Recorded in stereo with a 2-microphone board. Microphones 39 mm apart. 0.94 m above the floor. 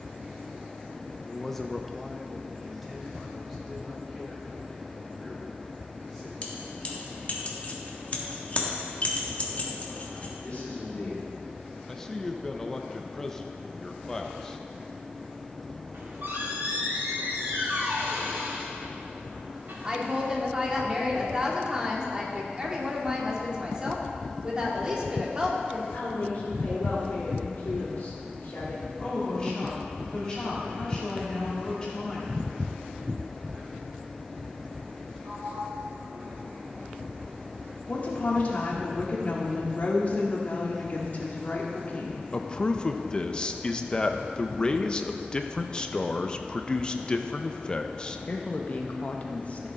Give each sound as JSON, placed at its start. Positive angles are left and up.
{"t": 1.2, "sound": "a man speaking", "side_deg": 10, "distance_m": 0.7}
{"t": 6.4, "sound": "keys jangling", "side_deg": 40, "distance_m": 1.4}
{"t": 10.4, "sound": "a man speaking", "side_deg": 35, "distance_m": 3.0}
{"t": 11.9, "sound": "a man speaking", "side_deg": 15, "distance_m": 0.7}
{"t": 15.9, "sound": "a squeak", "side_deg": -60, "distance_m": 3.0}
{"t": 19.8, "sound": "a woman speaking", "side_deg": -25, "distance_m": 1.8}
{"t": 25.9, "sound": "a woman speaking", "side_deg": 70, "distance_m": 2.5}
{"t": 29.0, "sound": "a woman speaking", "side_deg": 25, "distance_m": 2.5}
{"t": 35.2, "sound": "a sliding door", "side_deg": -75, "distance_m": 3.0}
{"t": 37.9, "sound": "a woman speaking", "side_deg": 40, "distance_m": 1.7}
{"t": 42.3, "sound": "a man speaking", "side_deg": 20, "distance_m": 0.6}
{"t": 48.3, "sound": "a man speaking", "side_deg": 40, "distance_m": 1.1}